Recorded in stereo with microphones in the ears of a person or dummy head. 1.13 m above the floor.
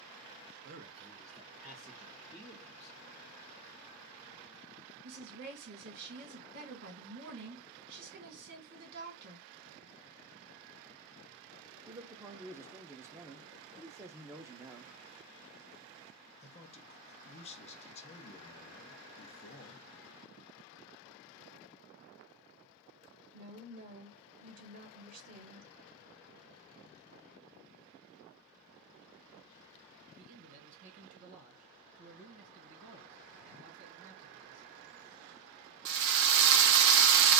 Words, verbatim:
I reckon it's the passage of healers. Missus Ray says if she isn't better by the morning, she's going to send for the doctor. We looked upon you as a stranger this morning, but he says he knows you now. I thought it useless to tell you before. No, no, you do not understand. The Indian was taken to the lodge, to a room next to the walls, and Margaret Martin.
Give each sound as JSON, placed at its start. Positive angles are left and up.
{"t": 0.5, "sound": "a man speaking", "side_deg": -50, "distance_m": 0.6}
{"t": 5.0, "sound": "a woman speaking", "side_deg": -55, "distance_m": 1.6}
{"t": 11.9, "sound": "a man speaking", "side_deg": -20, "distance_m": 0.6}
{"t": 16.4, "sound": "a man speaking", "side_deg": 30, "distance_m": 0.7}
{"t": 23.3, "sound": "a woman speaking", "side_deg": -45, "distance_m": 1.0}
{"t": 30.2, "sound": "a man speaking", "side_deg": -45, "distance_m": 1.7}
{"t": 35.9, "sound": "a drill", "side_deg": -60, "distance_m": 0.6}